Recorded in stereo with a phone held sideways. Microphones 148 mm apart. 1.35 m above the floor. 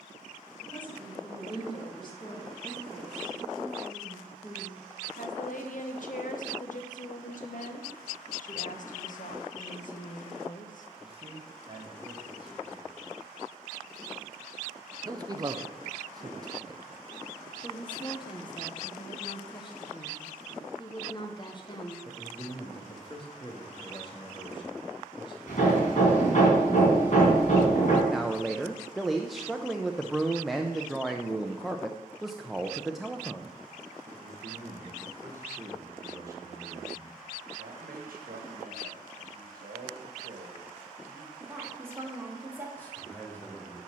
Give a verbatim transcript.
Has the lady any chairs for the gypsy woman to mend? She asked in a soft, insinuating voice. Don't be lovely, said the She was smoking himself and he would not touch the key. He would not dash down. But the beginning of the first word of the lesson. An hour later, Billy, struggling with the broom and the drawing room carpet, was called to the telephone.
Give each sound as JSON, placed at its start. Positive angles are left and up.
{"t": 0.7, "sound": "a woman speaking", "side_deg": 35, "distance_m": 1.9}
{"t": 5.2, "sound": "a woman speaking", "side_deg": 65, "distance_m": 1.1}
{"t": 11.0, "sound": "a man speaking", "side_deg": -35, "distance_m": 1.4}
{"t": 15.1, "sound": "a man speaking", "side_deg": -25, "distance_m": 0.7}
{"t": 17.6, "sound": "a woman speaking", "side_deg": 30, "distance_m": 0.9}
{"t": 22.1, "sound": "a man speaking", "side_deg": 35, "distance_m": 1.8}
{"t": 25.5, "sound": "hammering", "side_deg": 55, "distance_m": 4.0}
{"t": 28.1, "sound": "a man speaking", "side_deg": 0, "distance_m": 0.5}
{"t": 34.1, "sound": "a man speaking", "side_deg": -20, "distance_m": 1.7}
{"t": 37.6, "sound": "a man speaking", "side_deg": -80, "distance_m": 1.5}
{"t": 41.4, "sound": "a woman speaking", "side_deg": -15, "distance_m": 2.0}
{"t": 42.8, "sound": "a man speaking", "side_deg": 10, "distance_m": 1.8}